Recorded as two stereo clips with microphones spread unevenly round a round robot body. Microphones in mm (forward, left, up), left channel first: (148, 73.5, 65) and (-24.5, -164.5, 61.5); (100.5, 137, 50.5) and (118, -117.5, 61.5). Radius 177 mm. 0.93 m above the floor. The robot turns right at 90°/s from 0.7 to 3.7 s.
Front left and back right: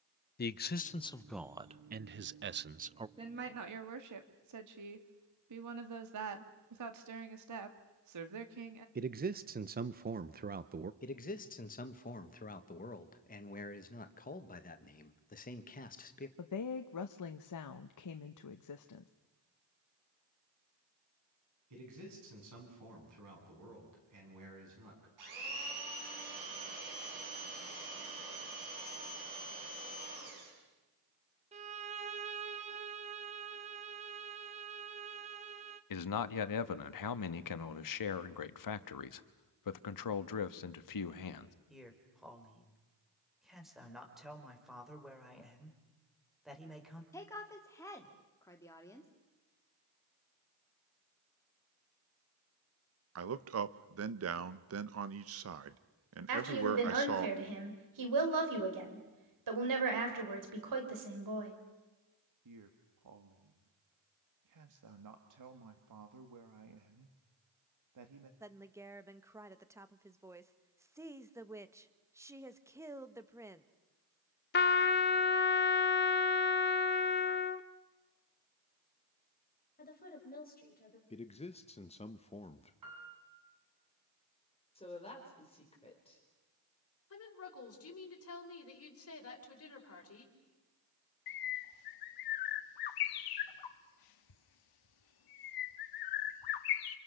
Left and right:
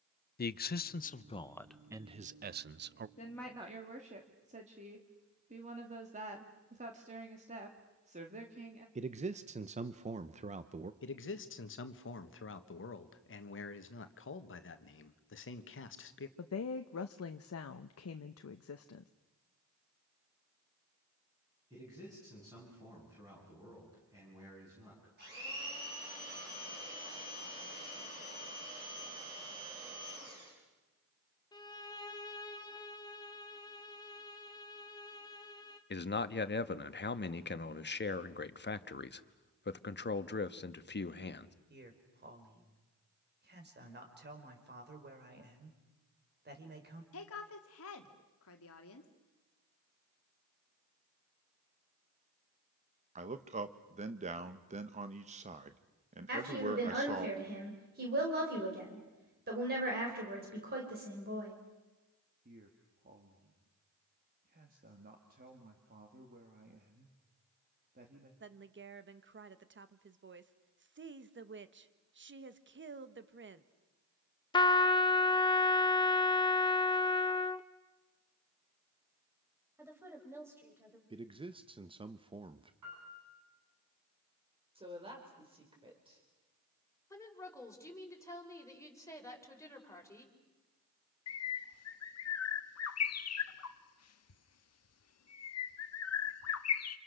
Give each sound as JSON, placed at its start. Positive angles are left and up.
{"t": 0.4, "sound": "a man speaking", "azimuth_deg": 90, "distance_m": 0.7}
{"t": 3.2, "sound": "a woman speaking", "azimuth_deg": 160, "distance_m": 2.0}
{"t": 8.9, "sound": "a man speaking", "azimuth_deg": -125, "distance_m": 0.8}
{"t": 11.0, "sound": "a man speaking", "azimuth_deg": 110, "distance_m": 1.4}
{"t": 16.4, "sound": "a woman speaking", "azimuth_deg": 70, "distance_m": 0.9}
{"t": 21.7, "sound": "a man speaking", "azimuth_deg": -165, "distance_m": 8.5}
{"t": 25.2, "sound": "a blender", "azimuth_deg": -150, "distance_m": 8.0}
{"t": 31.5, "sound": "a violin", "azimuth_deg": 170, "distance_m": 0.7}
{"t": 35.9, "sound": "a man speaking", "azimuth_deg": 45, "distance_m": 1.3}
{"t": 41.7, "sound": "a man speaking", "azimuth_deg": -35, "distance_m": 5.0}
{"t": 47.1, "sound": "a woman speaking", "azimuth_deg": 135, "distance_m": 1.8}
{"t": 53.1, "sound": "a man speaking", "azimuth_deg": -150, "distance_m": 1.0}
{"t": 56.3, "sound": "a woman speaking", "azimuth_deg": -150, "distance_m": 4.5}
{"t": 62.5, "sound": "a man speaking", "azimuth_deg": -150, "distance_m": 1.6}
{"t": 68.4, "sound": "a woman speaking", "azimuth_deg": -45, "distance_m": 1.4}
{"t": 74.5, "sound": "a trumpet", "azimuth_deg": 30, "distance_m": 0.7}
{"t": 79.8, "sound": "a woman speaking", "azimuth_deg": -5, "distance_m": 5.0}
{"t": 81.1, "sound": "a man speaking", "azimuth_deg": -15, "distance_m": 1.0}
{"t": 82.8, "sound": "a piano", "azimuth_deg": -120, "distance_m": 9.5}
{"t": 84.8, "sound": "a woman speaking", "azimuth_deg": -15, "distance_m": 4.5}
{"t": 87.1, "sound": "a woman speaking", "azimuth_deg": 15, "distance_m": 5.0}
{"t": 91.3, "sound": "a bird", "azimuth_deg": 65, "distance_m": 1.1}